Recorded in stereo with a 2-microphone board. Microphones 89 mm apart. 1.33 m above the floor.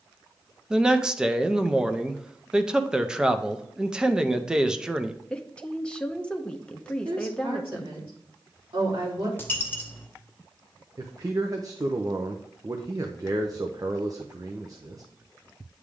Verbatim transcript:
The next day in the morning they took their travel, intending a day's journey. Fifteen shillings a week and three saved out of them. Oh, I would. If Peter had stood alone, would he have dared so perilous a dream as this?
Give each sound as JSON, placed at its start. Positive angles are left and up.
{"t": 0.7, "sound": "a man speaking", "side_deg": -10, "distance_m": 0.6}
{"t": 5.3, "sound": "a woman speaking", "side_deg": 10, "distance_m": 0.7}
{"t": 7.0, "sound": "a woman speaking", "side_deg": -80, "distance_m": 3.0}
{"t": 9.4, "sound": "a dropped coin", "side_deg": 25, "distance_m": 1.0}
{"t": 11.0, "sound": "a man speaking", "side_deg": -40, "distance_m": 0.6}